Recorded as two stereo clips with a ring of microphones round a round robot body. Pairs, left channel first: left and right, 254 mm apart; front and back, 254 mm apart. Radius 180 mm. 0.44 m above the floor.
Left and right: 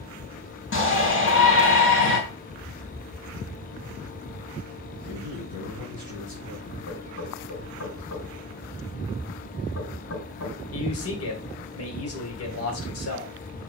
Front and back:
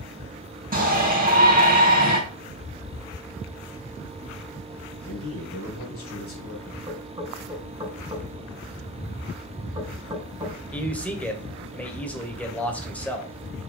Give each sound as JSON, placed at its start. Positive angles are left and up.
{"t": 0.7, "sound": "a shout", "azimuth_deg": 125, "distance_m": 4.0}
{"t": 5.0, "sound": "a man speaking", "azimuth_deg": 30, "distance_m": 4.0}
{"t": 6.9, "sound": "knocking", "azimuth_deg": 105, "distance_m": 4.5}
{"t": 10.7, "sound": "a man speaking", "azimuth_deg": 85, "distance_m": 2.5}